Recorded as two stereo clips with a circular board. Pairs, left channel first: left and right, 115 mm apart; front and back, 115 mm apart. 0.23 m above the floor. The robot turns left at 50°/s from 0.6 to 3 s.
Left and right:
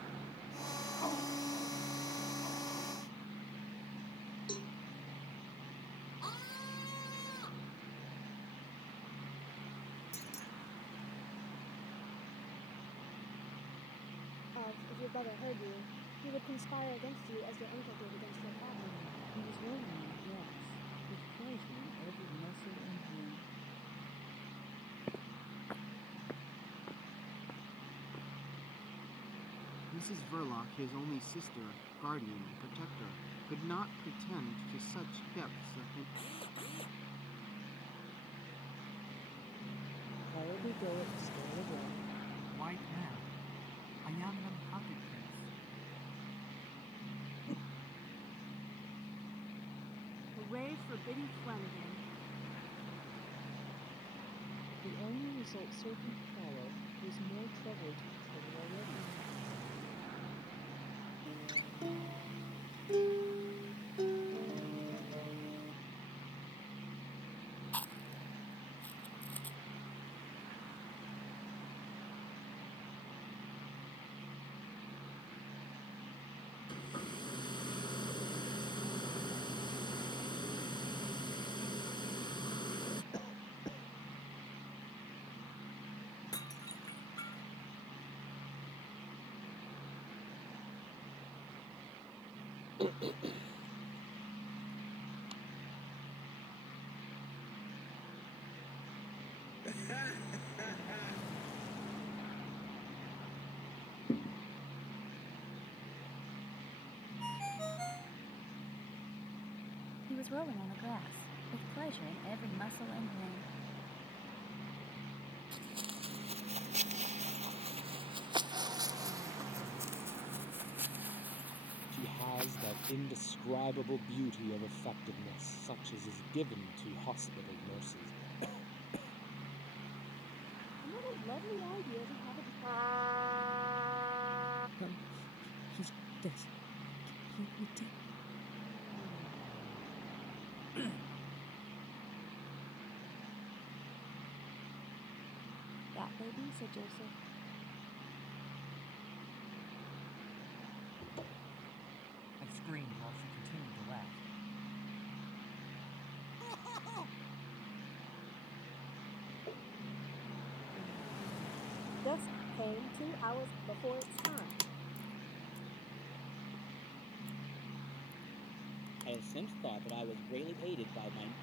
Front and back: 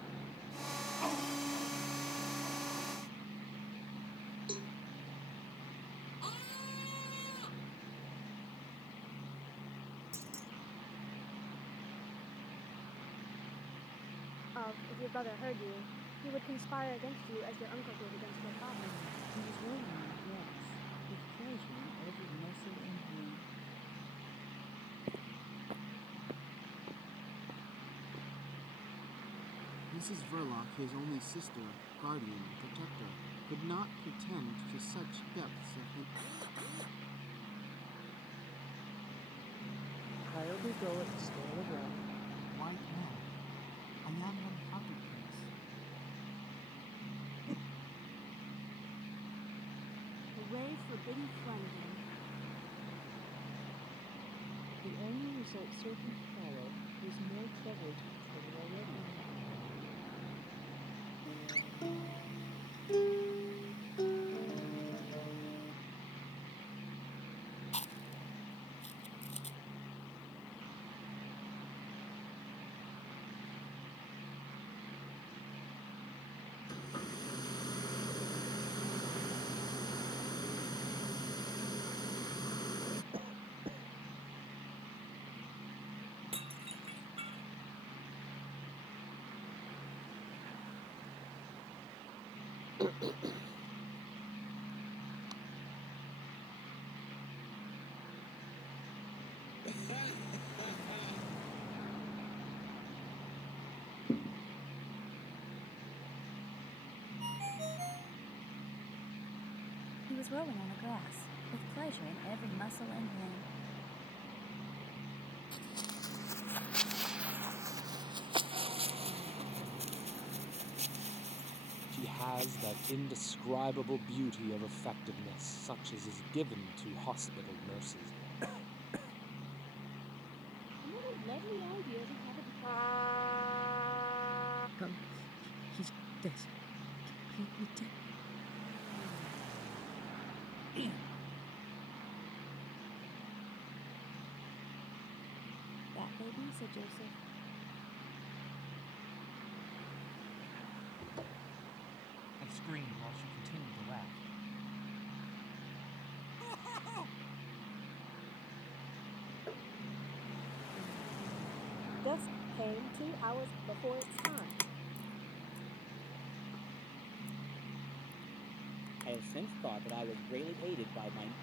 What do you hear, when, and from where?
4.5 s a cowbell: 135° left
6.2 s a scream: 35° left
10.1 s a clunk: 115° left
14.6 s a woman speaking: 80° left
19.4 s a woman speaking: 40° left
25.1 s footsteps: 170° left; by 28.3 s 155° left
29.9 s a man speaking: 165° left
36.1 s a drill: 130° left
40.2 s a woman speaking: 85° left
42.5 s a man speaking: 20° right
47.5 s a whoosh: 120° left
50.4 s a woman speaking: 175° right
54.8 s a woman speaking: 145° left
61.2 s a guitar: 45° right
67.7 s chewing: 15° left
76.7 s a hair dryer: 50° left
83.1 s a cough: 145° left
86.3 s dishes clattering: 145° left
92.8 s throat clearing: 125° right
99.7 s laughter: 25° left
104.1 s a thud: 55° left
107.2 s a ringtone: 175° left
110.1 s a woman speaking: 35° left
115.5 s footsteps: 45° right; by 122.9 s 170° right
121.9 s a man speaking: 90° left
128.4 s a cough: 115° left
130.8 s a woman speaking: 160° left
132.6 s a trumpet: 40° right
134.8 s a man speaking: 85° left
140.8 s throat clearing: 160° left
145.9 s a woman speaking: 10° left
151.0 s a cupboard door: 130° left
152.4 s a man speaking: 110° right
156.4 s laughter: 55° left
159.5 s tapping: 90° left
162.0 s a woman speaking: 135° left
164.0 s crushing: 65° right
169.1 s a man speaking: 110° left